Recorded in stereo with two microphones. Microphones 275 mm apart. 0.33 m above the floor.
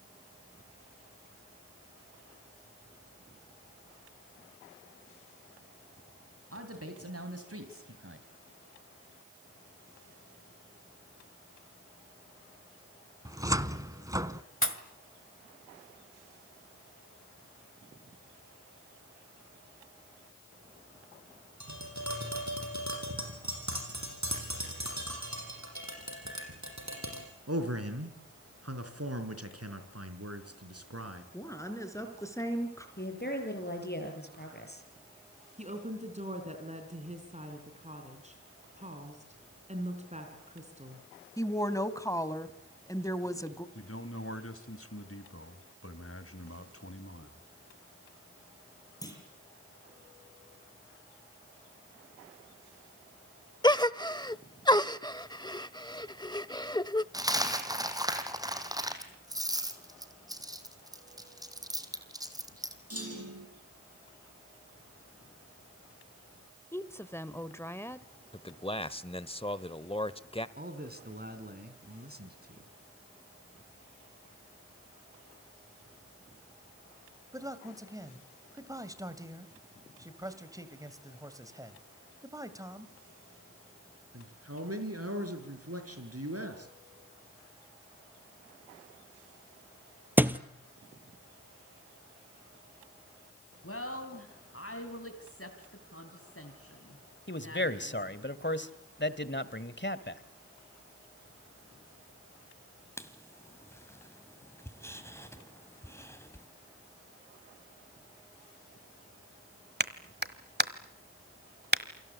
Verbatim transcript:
Our debates are now in the streets, he cried. Over him hung a form which I cannot find words to describe. Juan is up the same... We have very little idea of his progress. He opened the door that led to his side of the cottage, paused, and looked back at Crystal. He wore no collar, and there was a... Gr we don't know our distance from the depot, but imagine about twenty miles. Of them, O Dryad. Took a glass and then saw that a large gap. All this the lad lay and listened to. Good luck once again. Goodbye, Star dear. She pressed her cheek against the horse's head. Goodbye, Tom. And how many hours of reflection do you ask? Well, I will accept the condescension. He was very sorry, but of course, that did not bring the cat back.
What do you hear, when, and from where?
6.5 s a man speaking: 55° right (ahead or behind), 3 m; by 8.3 s 45° right (ahead or behind), 2.5 m
13.2 s a cupboard door: 10° right (ahead or behind), 0.9 m
14.6 s a pop: 50° left (ahead or behind), 2 m
21.6 s tapping: 80° right, 6.5 m
27.5 s a man speaking: 60° right (ahead or behind), 4 m
31.3 s a woman speaking: 10° left (ahead or behind), 4 m
33.0 s a woman speaking: 35° left (ahead or behind), 7 m
35.6 s a woman speaking: 25° right (ahead or behind), 4 m
41.4 s a woman speaking: 10° left (ahead or behind), 1.9 m
43.8 s a man speaking: 55° left (ahead or behind), 2 m
49.0 s a clunk: 15° left (ahead or behind), 9.5 m
53.6 s a gasp: 15° left (ahead or behind), 0.6 m
57.1 s a dropped coin: 15° right (ahead or behind), 2.5 m
62.9 s a clunk: 60° right (ahead or behind), 8.5 m
66.7 s a woman speaking: 10° left (ahead or behind), 1.1 m
68.3 s a man speaking: 20° left (ahead or behind), 0.9 m
70.6 s a man speaking: 35° right (ahead or behind), 3.5 m
77.3 s a man speaking: 15° right (ahead or behind), 2 m
84.1 s a man speaking: 60° right (ahead or behind), 5 m
90.2 s a thud: 5° right (ahead or behind), 1.0 m
93.6 s a woman speaking: 55° left (ahead or behind), 2.5 m
97.3 s a man speaking: 40° left (ahead or behind), 1.6 m
103.0 s writing: 10° left (ahead or behind), 2 m
109.8 s a clap: 35° right (ahead or behind), 1.3 m